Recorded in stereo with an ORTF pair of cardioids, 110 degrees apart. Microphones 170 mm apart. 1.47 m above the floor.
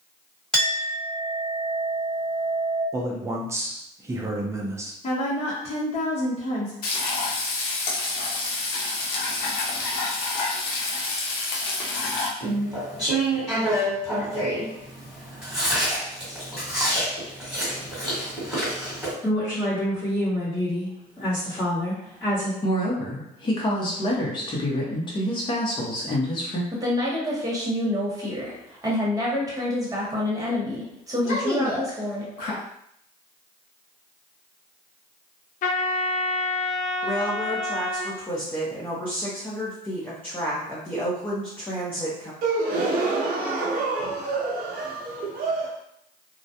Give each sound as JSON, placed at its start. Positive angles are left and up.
{"t": 0.5, "sound": "a clink", "azimuth_deg": 5, "distance_m": 1.6}
{"t": 2.9, "sound": "a man speaking", "azimuth_deg": -15, "distance_m": 0.6}
{"t": 5.0, "sound": "a woman speaking", "azimuth_deg": 35, "distance_m": 1.0}
{"t": 6.8, "sound": "frying", "azimuth_deg": 60, "distance_m": 0.7}
{"t": 12.4, "sound": "chewing", "azimuth_deg": 0, "distance_m": 1.5}
{"t": 19.2, "sound": "a woman speaking", "azimuth_deg": 15, "distance_m": 1.1}
{"t": 22.6, "sound": "a woman speaking", "azimuth_deg": 30, "distance_m": 0.8}
{"t": 26.7, "sound": "a woman speaking", "azimuth_deg": -20, "distance_m": 1.1}
{"t": 31.2, "sound": "a woman speaking", "azimuth_deg": 65, "distance_m": 1.5}
{"t": 35.6, "sound": "a trumpet", "azimuth_deg": 50, "distance_m": 0.5}
{"t": 37.0, "sound": "a woman speaking", "azimuth_deg": 15, "distance_m": 0.7}
{"t": 42.4, "sound": "a gasp", "azimuth_deg": -60, "distance_m": 0.7}